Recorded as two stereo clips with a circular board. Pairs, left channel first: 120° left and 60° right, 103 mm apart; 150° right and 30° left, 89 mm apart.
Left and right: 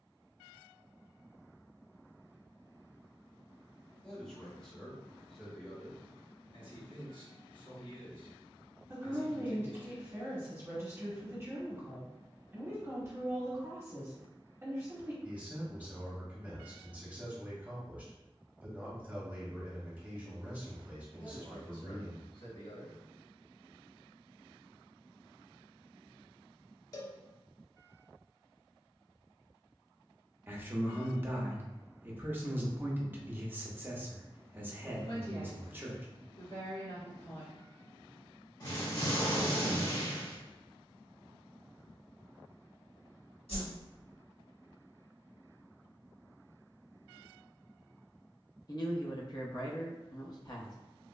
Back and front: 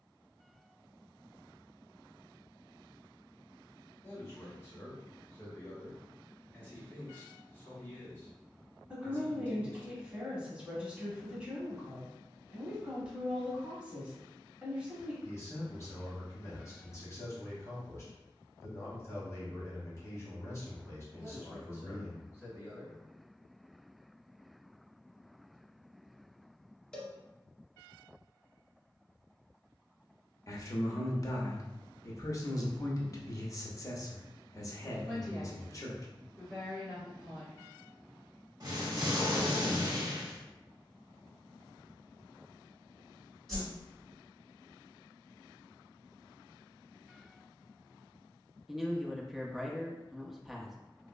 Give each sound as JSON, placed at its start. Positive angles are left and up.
{"t": 4.0, "sound": "a man speaking", "azimuth_deg": -165, "distance_m": 1.2}
{"t": 6.5, "sound": "a man speaking", "azimuth_deg": 140, "distance_m": 1.9}
{"t": 8.9, "sound": "a woman speaking", "azimuth_deg": -35, "distance_m": 1.2}
{"t": 15.2, "sound": "a man speaking", "azimuth_deg": -125, "distance_m": 1.3}
{"t": 21.2, "sound": "a man speaking", "azimuth_deg": 95, "distance_m": 1.9}
{"t": 26.9, "sound": "a cowbell", "azimuth_deg": 140, "distance_m": 0.5}
{"t": 30.5, "sound": "a man speaking", "azimuth_deg": -120, "distance_m": 0.7}
{"t": 35.1, "sound": "a woman speaking", "azimuth_deg": 120, "distance_m": 1.8}
{"t": 38.6, "sound": "an explosion", "azimuth_deg": 75, "distance_m": 1.0}
{"t": 43.5, "sound": "a whoosh", "azimuth_deg": 125, "distance_m": 1.7}
{"t": 48.7, "sound": "a man speaking", "azimuth_deg": 115, "distance_m": 0.6}